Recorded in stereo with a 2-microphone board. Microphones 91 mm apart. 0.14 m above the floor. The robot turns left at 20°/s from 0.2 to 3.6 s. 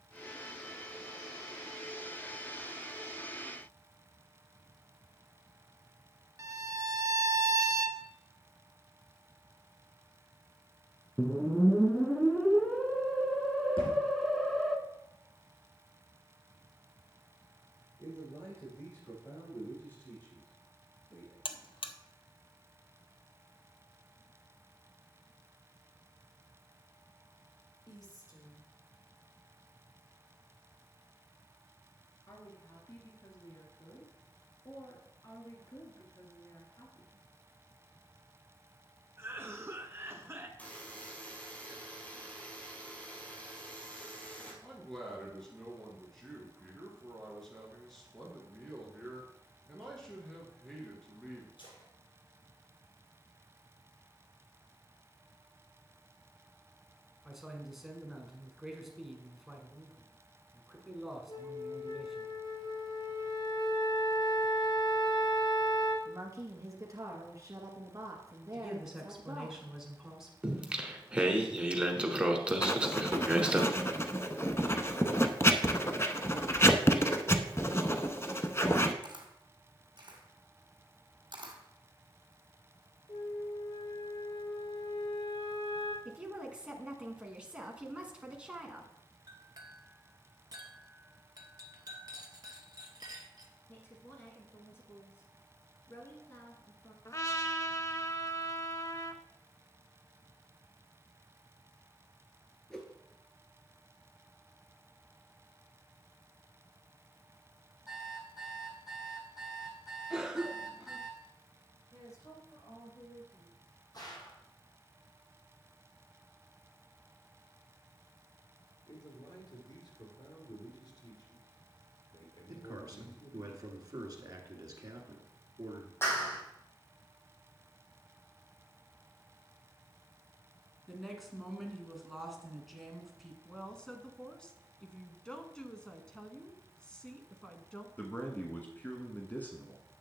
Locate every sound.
6.4 s a violin: 40° right (ahead or behind), 0.7 m
11.2 s a whoosh: 5° left (ahead or behind), 1.0 m
13.8 s a thud: 80° left, 3.5 m
18.0 s a man speaking: 25° left (ahead or behind), 5 m
21.4 s a buzzer: 75° left (ahead or behind), 0.8 m
27.9 s a woman speaking: 45° left (ahead or behind), 3.5 m
32.3 s a woman speaking: 45° left (ahead or behind), 1.9 m
39.2 s a cough: 30° right (ahead or behind), 1.2 m
40.6 s a buzzer: 15° left (ahead or behind), 2.5 m
44.6 s a man speaking: 5° left (ahead or behind), 2.5 m
51.6 s a splash: 65° left (ahead or behind), 4 m
57.2 s a man speaking: 5° right (ahead or behind), 1.5 m
61.3 s a flute: 60° left (ahead or behind), 1.8 m
66.0 s a woman speaking: 40° right (ahead or behind), 2 m
68.5 s a woman speaking: 5° right (ahead or behind), 1.5 m
70.4 s singing: 15° right (ahead or behind), 1.2 m
72.6 s writing: 30° left (ahead or behind), 0.7 m
79.0 s a camera shutter: 60° right (ahead or behind), 1.8 m
83.1 s a flute: 50° left (ahead or behind), 1.8 m
86.0 s a woman speaking: 15° right (ahead or behind), 1.2 m
89.3 s a clink: 45° right (ahead or behind), 1.3 m
93.7 s a woman speaking: 30° left (ahead or behind), 1.7 m
97.0 s a trumpet: 40° left (ahead or behind), 0.6 m
102.7 s a whoosh: 5° left (ahead or behind), 1.7 m
107.9 s an alarm clock: 5° right (ahead or behind), 4 m
110.1 s a cough: 10° right (ahead or behind), 1.1 m
111.9 s a woman speaking: 35° left (ahead or behind), 3.5 m
113.9 s a gunshot: 50° left (ahead or behind), 2.5 m
118.9 s a man speaking: 50° left (ahead or behind), 2.5 m
122.5 s a man speaking: 45° right (ahead or behind), 1.9 m
126.0 s a clap: 30° left (ahead or behind), 3.5 m
130.9 s a woman speaking: centre (ahead or behind), 1.7 m
133.4 s a woman speaking: 10° left (ahead or behind), 1.0 m
138.0 s a man speaking: 20° left (ahead or behind), 1.2 m